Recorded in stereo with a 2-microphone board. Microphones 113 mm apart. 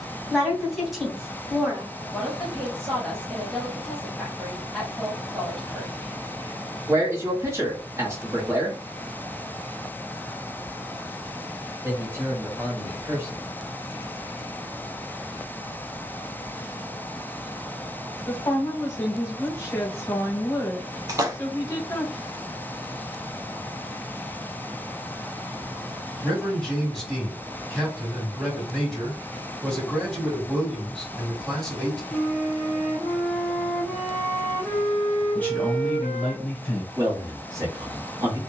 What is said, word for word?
Letter the fifteenth, Laura. One of them made sawdust in a delicatessen factory at twelve dollars per. Where is your pitcher? Asked the bricklayer. Then he turned upon me in person. The farmer was in his woodshed sawing wood, so he did not. Reverend James Dean, captain and brevet major, was a graduate of Williams in the class of eighteen. It should only be lightly fed. Well then, said Tom, on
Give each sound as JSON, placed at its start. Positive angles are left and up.
{"t": 0.3, "sound": "a woman speaking", "side_deg": -5, "distance_m": 1.6}
{"t": 2.1, "sound": "a woman speaking", "side_deg": 0, "distance_m": 1.1}
{"t": 6.9, "sound": "a man speaking", "side_deg": -30, "distance_m": 1.2}
{"t": 11.8, "sound": "a man speaking", "side_deg": -25, "distance_m": 1.1}
{"t": 18.3, "sound": "a woman speaking", "side_deg": 25, "distance_m": 1.1}
{"t": 21.1, "sound": "a splash", "side_deg": -35, "distance_m": 0.6}
{"t": 26.2, "sound": "a man speaking", "side_deg": 0, "distance_m": 1.8}
{"t": 32.1, "sound": "a flute", "side_deg": -5, "distance_m": 2.0}
{"t": 35.3, "sound": "a man speaking", "side_deg": 15, "distance_m": 1.1}
{"t": 37.0, "sound": "a man speaking", "side_deg": -30, "distance_m": 1.3}